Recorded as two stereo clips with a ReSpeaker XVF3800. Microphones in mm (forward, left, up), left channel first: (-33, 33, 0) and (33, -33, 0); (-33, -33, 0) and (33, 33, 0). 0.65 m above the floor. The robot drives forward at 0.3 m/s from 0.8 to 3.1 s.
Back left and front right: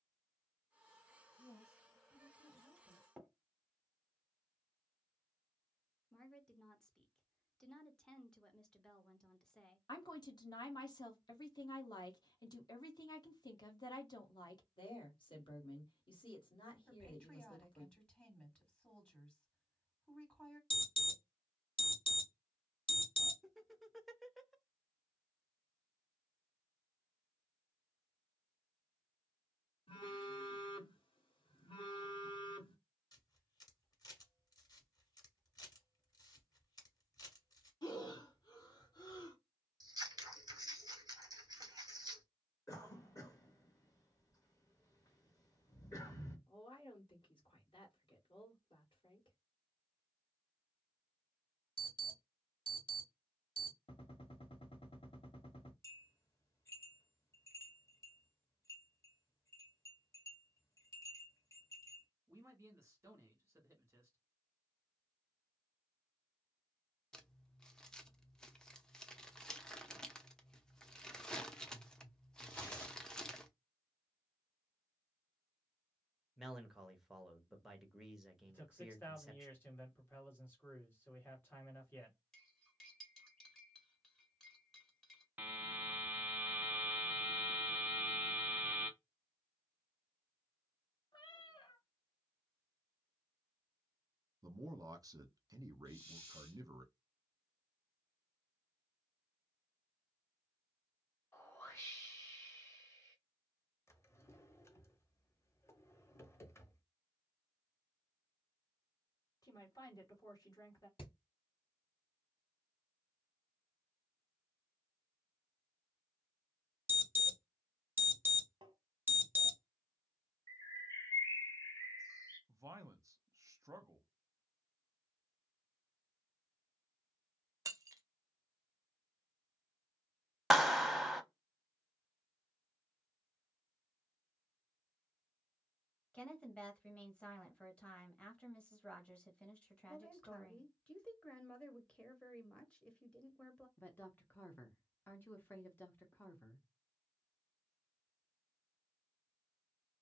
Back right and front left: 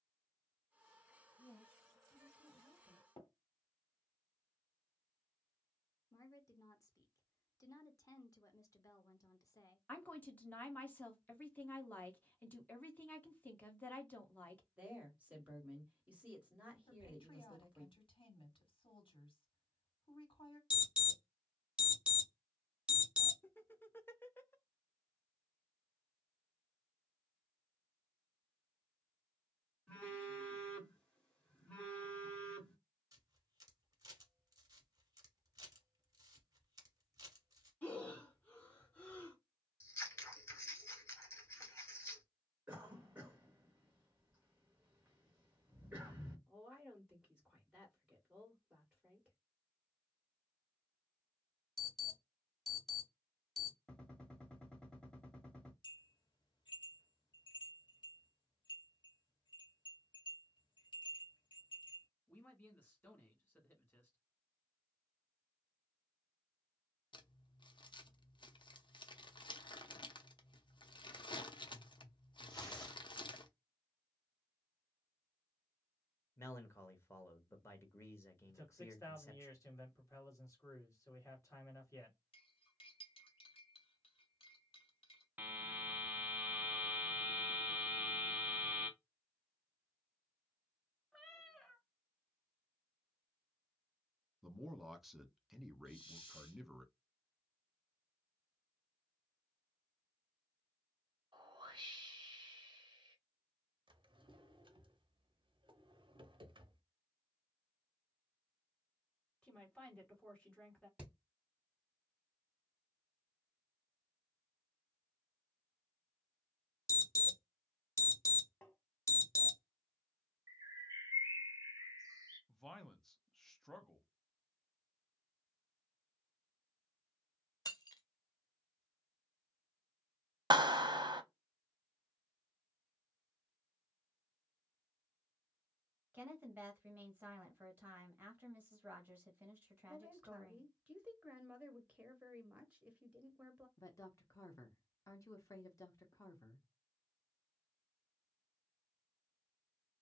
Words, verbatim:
Yes, Stephen King wrote it. Margaret did not speak, did not attend to what Mister Bell went on to say. I'm going to deny myself everything I like and do everything I can think of that I don't like. There, said Bergman. You see, it's not for here that you must look for entertainment of soldiers who require... Oh, I don't think he's quite that forgetful, laughed Frank. We might be in the Stone Age, said the hypnotist. Melancholy followed, but by degrees I gained a clear conception. It took six thousand years to invent propellers and screws, so we have time enough yet. The Morlocks, at any rate, were carnivorous. She might find it before she drank that. Violence, struggle. Kenneth and Beth remained silent for a time after Missus Rogers had finished her tragic well then, story. Cloudy, do you think grandmother would care very much if you didn't wear black? But Doctor Carver, aren't you afraid of Doctor Carver?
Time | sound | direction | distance
1.4 | a woman speaking | 165° left | 1.0 m
3.2 | tapping | 130° right | 1.0 m
6.1 | a woman speaking | 145° right | 0.8 m
9.9 | a woman speaking | 160° left | 0.9 m
14.8 | a woman speaking | 120° left | 1.4 m
16.9 | a woman speaking | 150° right | 1.7 m
20.7 | an alarm | 125° left | 1.0 m
23.4 | laughter | 140° right | 0.5 m
29.9 | a phone buzzing | 145° left | 1.3 m
33.1 | a camera shutter | 90° left | 1.1 m
37.8 | breathing | 155° left | 1.2 m
39.8 | scissors | 80° right | 1.3 m
42.7 | a cough | 105° left | 0.9 m
46.5 | a woman speaking | 125° left | 1.5 m
51.8 | an alarm | 140° left | 1.6 m
53.9 | a gunshot | 145° left | 1.0 m
55.8 | a bell | 170° right | 0.9 m
62.3 | a man speaking | 85° right | 1.3 m
67.1 | crumpling | 145° right | 0.6 m
72.5 | tearing paper | 155° right | 1.4 m
76.4 | a man speaking | 130° right | 0.8 m
78.5 | a man speaking | 170° right | 1.4 m
82.3 | cutlery clinking | 140° right | 1.3 m
85.4 | a buzzer | 5° left | 0.8 m
91.1 | a cat meowing | 140° left | 0.7 m
94.4 | a man speaking | 40° right | 0.6 m
95.8 | a hiss | 155° right | 1.5 m
101.3 | a whoosh | 75° left | 1.2 m
103.9 | a drawer | 75° left | 0.6 m
109.4 | a woman speaking | 150° left | 1.5 m
111.0 | hammering | 120° left | 1.5 m
116.9 | an alarm | 100° right | 0.7 m
118.6 | tapping | 70° right | 0.6 m
120.5 | a bird | 90° left | 0.9 m
122.5 | a man speaking | 50° right | 0.5 m
127.7 | breaking glass | 95° right | 0.5 m
130.5 | a clap | 40° left | 0.5 m
136.1 | a woman speaking | 80° left | 0.9 m
139.9 | a woman speaking | 85° left | 0.7 m
143.8 | a woman speaking | 170° right | 0.6 m